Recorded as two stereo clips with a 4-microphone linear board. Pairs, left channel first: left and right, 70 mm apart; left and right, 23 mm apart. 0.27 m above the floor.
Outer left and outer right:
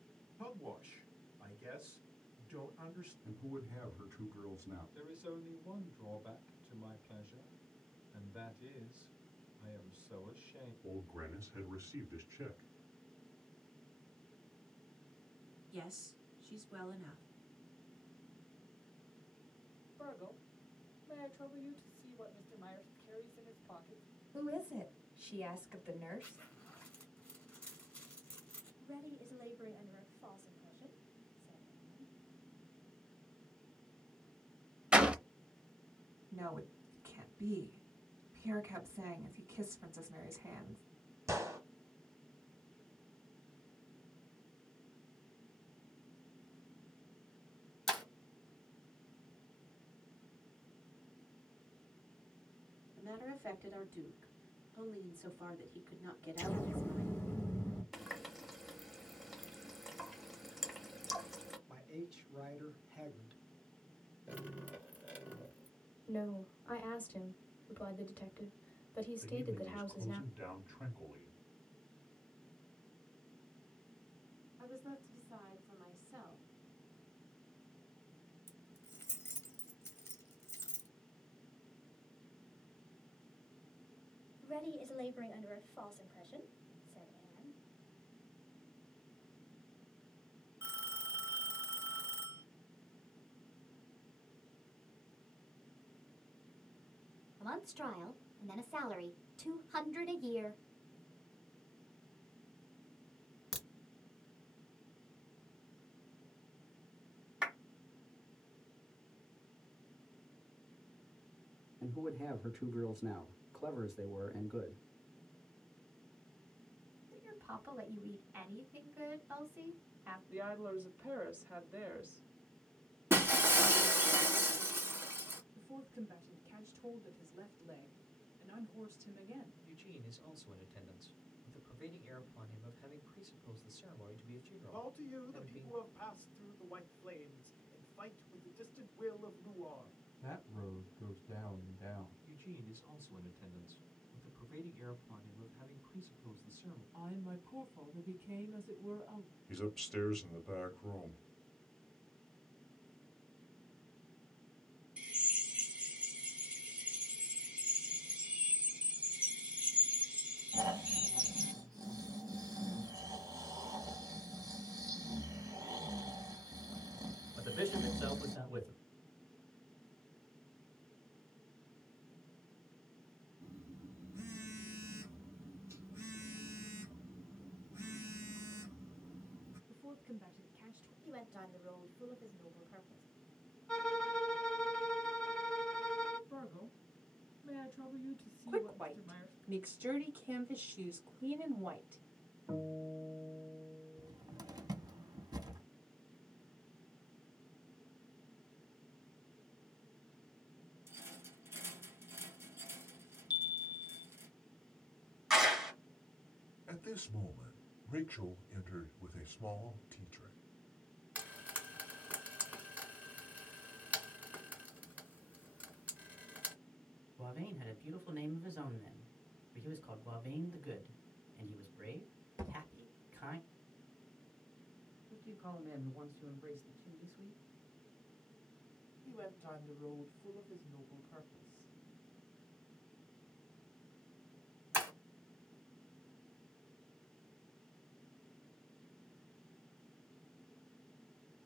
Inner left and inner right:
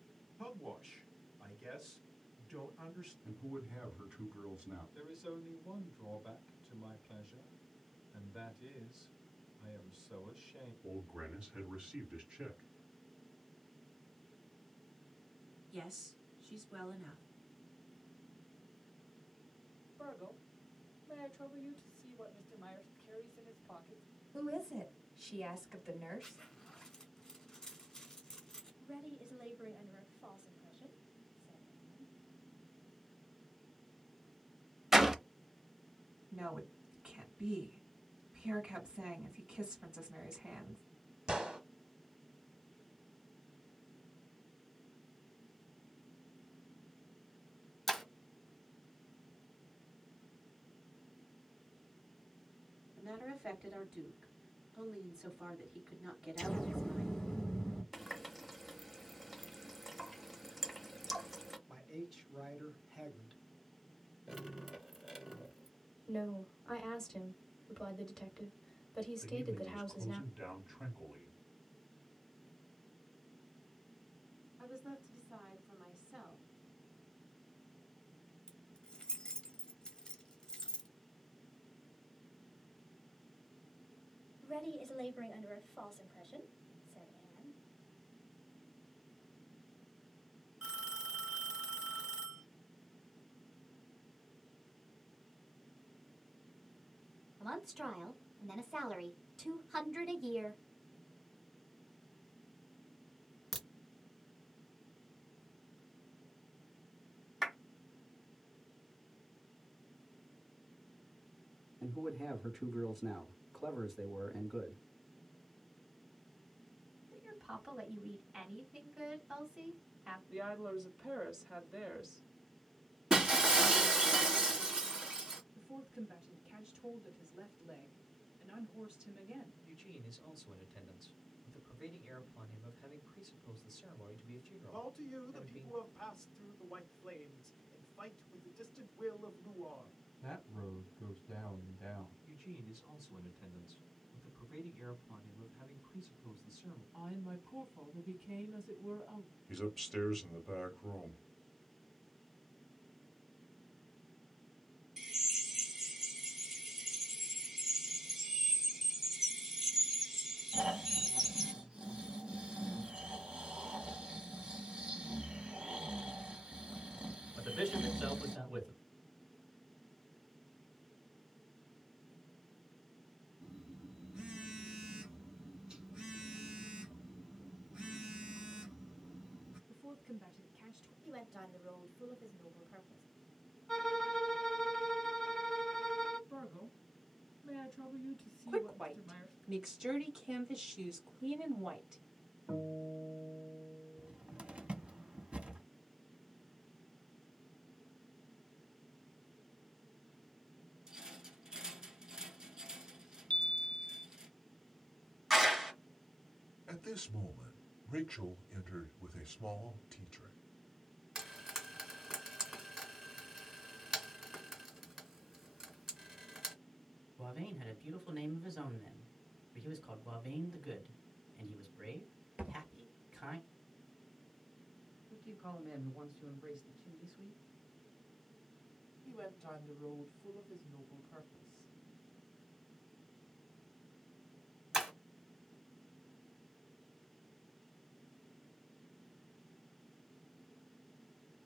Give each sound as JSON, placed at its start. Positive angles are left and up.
{"t": 0.4, "sound": "a man speaking", "side_deg": -15, "distance_m": 1.2}
{"t": 3.2, "sound": "a man speaking", "side_deg": -45, "distance_m": 1.7}
{"t": 5.0, "sound": "a man speaking", "side_deg": -15, "distance_m": 1.5}
{"t": 10.8, "sound": "a man speaking", "side_deg": -45, "distance_m": 2.0}
{"t": 15.7, "sound": "a woman speaking", "side_deg": -10, "distance_m": 1.5}
{"t": 20.0, "sound": "a man speaking", "side_deg": 20, "distance_m": 1.2}
{"t": 24.3, "sound": "a woman speaking", "side_deg": -15, "distance_m": 1.7}
{"t": 26.2, "sound": "a zipper", "side_deg": 20, "distance_m": 1.4}
{"t": 28.8, "sound": "a woman speaking", "side_deg": -40, "distance_m": 1.2}
{"t": 34.9, "sound": "a door slam", "side_deg": -15, "distance_m": 0.6}
{"t": 36.3, "sound": "a woman speaking", "side_deg": -35, "distance_m": 1.8}
{"t": 41.3, "sound": "a gunshot", "side_deg": -45, "distance_m": 0.9}
{"t": 47.9, "sound": "breaking glass", "side_deg": 5, "distance_m": 1.0}
{"t": 53.0, "sound": "a woman speaking", "side_deg": -35, "distance_m": 1.8}
{"t": 56.4, "sound": "an explosion", "side_deg": 20, "distance_m": 1.3}
{"t": 57.9, "sound": "a running tap", "side_deg": -5, "distance_m": 0.6}
{"t": 61.7, "sound": "a man speaking", "side_deg": -5, "distance_m": 1.2}
{"t": 64.3, "sound": "dripping", "side_deg": -20, "distance_m": 1.4}
{"t": 66.1, "sound": "a woman speaking", "side_deg": 20, "distance_m": 1.0}
{"t": 69.2, "sound": "a man speaking", "side_deg": -15, "distance_m": 1.8}
{"t": 74.6, "sound": "a woman speaking", "side_deg": -40, "distance_m": 2.0}
{"t": 78.5, "sound": "keys jangling", "side_deg": 35, "distance_m": 0.9}
{"t": 84.4, "sound": "a woman speaking", "side_deg": 10, "distance_m": 1.1}
{"t": 90.6, "sound": "a phone ringing", "side_deg": -35, "distance_m": 1.3}
{"t": 97.4, "sound": "a woman speaking", "side_deg": 0, "distance_m": 1.6}
{"t": 103.5, "sound": "a crack", "side_deg": -5, "distance_m": 1.7}
{"t": 107.4, "sound": "a clap", "side_deg": -10, "distance_m": 1.5}
{"t": 111.8, "sound": "a man speaking", "side_deg": 0, "distance_m": 1.6}
{"t": 117.1, "sound": "a woman speaking", "side_deg": -25, "distance_m": 1.1}
{"t": 120.3, "sound": "a woman speaking", "side_deg": -20, "distance_m": 1.0}
{"t": 123.1, "sound": "breaking glass", "side_deg": -35, "distance_m": 1.4}
{"t": 125.5, "sound": "a woman speaking", "side_deg": -40, "distance_m": 1.8}
{"t": 129.6, "sound": "a man speaking", "side_deg": 0, "distance_m": 1.2}
{"t": 134.7, "sound": "a man speaking", "side_deg": 20, "distance_m": 0.9}
{"t": 140.2, "sound": "a man speaking", "side_deg": 25, "distance_m": 1.3}
{"t": 142.2, "sound": "a man speaking", "side_deg": -25, "distance_m": 1.9}
{"t": 146.9, "sound": "a woman speaking", "side_deg": -30, "distance_m": 1.5}
{"t": 149.5, "sound": "a man speaking", "side_deg": 5, "distance_m": 0.9}
{"t": 155.0, "sound": "a drill", "side_deg": -15, "distance_m": 0.6}
{"t": 160.5, "sound": "snoring", "side_deg": -60, "distance_m": 0.8}
{"t": 167.4, "sound": "a man speaking", "side_deg": -45, "distance_m": 2.0}
{"t": 173.4, "sound": "a phone buzzing", "side_deg": -40, "distance_m": 0.9}
{"t": 179.7, "sound": "a woman speaking", "side_deg": -20, "distance_m": 1.6}
{"t": 181.0, "sound": "a woman speaking", "side_deg": -15, "distance_m": 1.0}
{"t": 183.7, "sound": "a violin", "side_deg": 5, "distance_m": 0.8}
{"t": 186.3, "sound": "a man speaking", "side_deg": 10, "distance_m": 1.5}
{"t": 188.5, "sound": "a woman speaking", "side_deg": -25, "distance_m": 1.1}
{"t": 192.5, "sound": "a guitar", "side_deg": -40, "distance_m": 1.6}
{"t": 194.0, "sound": "a cupboard door", "side_deg": -70, "distance_m": 0.6}
{"t": 200.9, "sound": "a rattle", "side_deg": -35, "distance_m": 0.7}
{"t": 203.3, "sound": "a chime", "side_deg": 85, "distance_m": 0.5}
{"t": 205.3, "sound": "a clap", "side_deg": -5, "distance_m": 2.0}
{"t": 206.7, "sound": "a man speaking", "side_deg": 25, "distance_m": 1.0}
{"t": 211.2, "sound": "frying", "side_deg": -20, "distance_m": 1.6}
{"t": 217.2, "sound": "a man speaking", "side_deg": -25, "distance_m": 1.9}
{"t": 222.4, "sound": "a thud", "side_deg": -65, "distance_m": 1.2}
{"t": 225.1, "sound": "a man speaking", "side_deg": -30, "distance_m": 1.2}
{"t": 229.1, "sound": "a woman speaking", "side_deg": 20, "distance_m": 1.4}
{"t": 234.7, "sound": "breaking glass", "side_deg": -30, "distance_m": 1.5}